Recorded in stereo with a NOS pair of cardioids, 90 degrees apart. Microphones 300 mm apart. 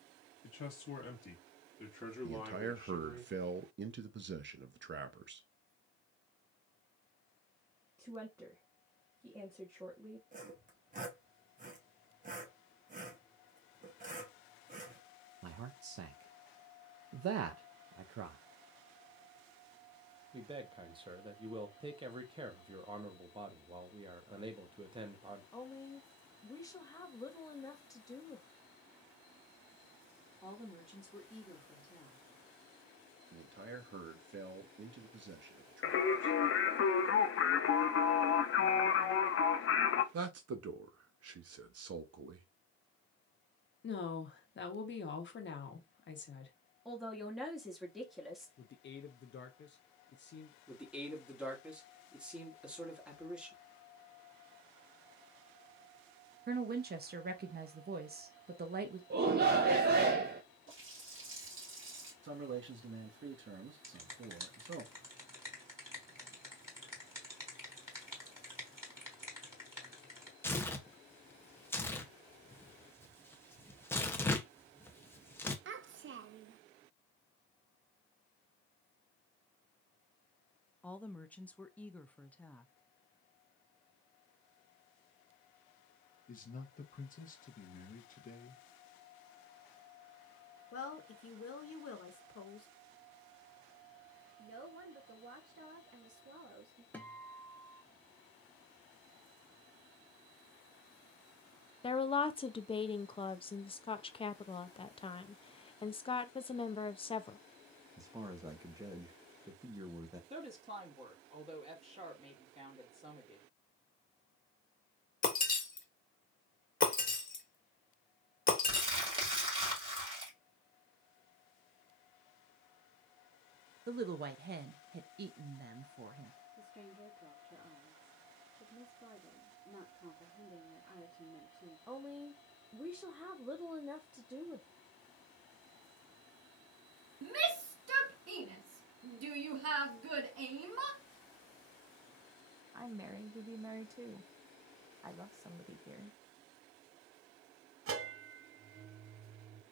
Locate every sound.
0.4 s a man speaking: 55° left, 1.3 m; by 3.2 s 15° right, 2.5 m
2.2 s a man speaking: 40° right, 0.8 m
8.0 s a woman speaking: 10° right, 1.3 m
10.3 s sawing: 25° right, 1.6 m
15.4 s a man speaking: 55° right, 0.6 m
20.3 s a man speaking: 15° right, 1.1 m
25.5 s a woman speaking: 10° left, 1.2 m
30.4 s a woman speaking: straight ahead, 2.0 m
33.3 s a man speaking: 40° right, 1.4 m
35.8 s singing: 50° left, 0.8 m
40.1 s a man speaking: 55° right, 1.0 m
43.8 s a woman speaking: 40° left, 1.3 m
46.9 s a man speaking: straight ahead, 1.8 m
48.6 s a man speaking: 40° left, 0.6 m
50.7 s a man speaking: 5° right, 1.9 m
56.5 s a woman speaking: 35° right, 0.9 m
59.1 s a shout: 35° right, 0.7 m
60.7 s a running tap: 40° right, 2.5 m
62.2 s a man speaking: 40° right, 1.3 m
63.8 s a finger snap: 10° right, 3 m
70.4 s tearing paper: 5° left, 0.8 m
75.7 s a child speaking: 40° right, 0.6 m
80.8 s a woman speaking: 5° left, 0.5 m
86.3 s a man speaking: 30° left, 1.0 m
90.7 s a woman speaking: 50° left, 1.5 m
94.4 s a woman speaking: 50° right, 1.7 m
96.9 s a guitar: 5° left, 1.0 m
101.8 s a woman speaking: 20° left, 0.6 m
108.0 s a man speaking: 10° right, 1.1 m
110.3 s a woman speaking: 20° right, 2.5 m
115.2 s breaking glass: 30° left, 1.6 m
118.7 s crumpling: 20° right, 2.5 m
123.9 s a woman speaking: 35° right, 0.7 m
126.6 s a woman speaking: 20° right, 2.5 m
131.9 s a woman speaking: 5° right, 0.7 m
137.2 s a shout: 55° right, 1.2 m
142.7 s a woman speaking: 10° right, 0.9 m
147.9 s a bell: 50° right, 0.6 m